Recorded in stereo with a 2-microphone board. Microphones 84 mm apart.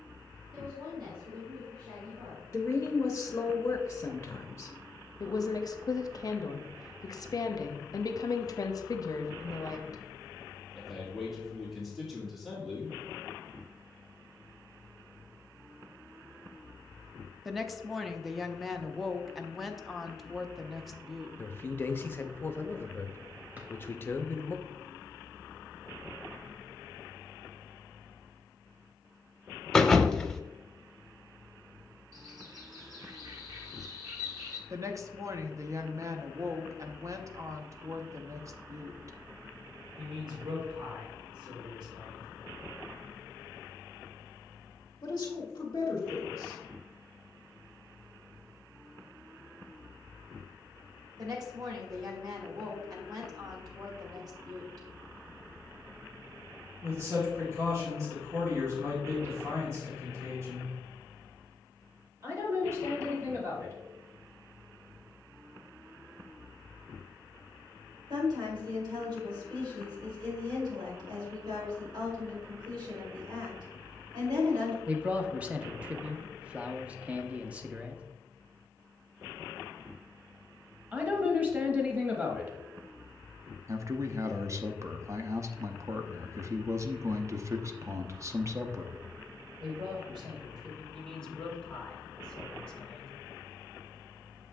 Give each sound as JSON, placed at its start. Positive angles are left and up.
{"t": 0.5, "sound": "a woman speaking", "side_deg": -70, "distance_m": 2.0}
{"t": 2.5, "sound": "a woman speaking", "side_deg": 35, "distance_m": 0.8}
{"t": 5.2, "sound": "a woman speaking", "side_deg": 45, "distance_m": 0.7}
{"t": 10.8, "sound": "a man speaking", "side_deg": 0, "distance_m": 1.8}
{"t": 17.4, "sound": "a woman speaking", "side_deg": 0, "distance_m": 0.6}
{"t": 21.4, "sound": "a man speaking", "side_deg": 25, "distance_m": 0.6}
{"t": 23.6, "sound": "a drawer", "side_deg": -20, "distance_m": 1.1}
{"t": 29.7, "sound": "a thud", "side_deg": 5, "distance_m": 0.5}
{"t": 32.1, "sound": "a bird", "side_deg": -45, "distance_m": 1.6}
{"t": 34.7, "sound": "a woman speaking", "side_deg": -40, "distance_m": 0.8}
{"t": 40.0, "sound": "a man speaking", "side_deg": -70, "distance_m": 2.5}
{"t": 45.0, "sound": "a woman speaking", "side_deg": 45, "distance_m": 1.5}
{"t": 51.2, "sound": "a woman speaking", "side_deg": -50, "distance_m": 2.0}
{"t": 56.8, "sound": "a man speaking", "side_deg": -35, "distance_m": 1.8}
{"t": 62.2, "sound": "a woman speaking", "side_deg": -35, "distance_m": 3.0}
{"t": 68.1, "sound": "a woman speaking", "side_deg": -60, "distance_m": 3.0}
{"t": 74.9, "sound": "a man speaking", "side_deg": -15, "distance_m": 0.7}
{"t": 80.9, "sound": "a woman speaking", "side_deg": -20, "distance_m": 1.3}
{"t": 83.7, "sound": "a man speaking", "side_deg": -35, "distance_m": 0.7}
{"t": 89.6, "sound": "a man speaking", "side_deg": -60, "distance_m": 2.5}
{"t": 90.9, "sound": "a man speaking", "side_deg": 10, "distance_m": 2.0}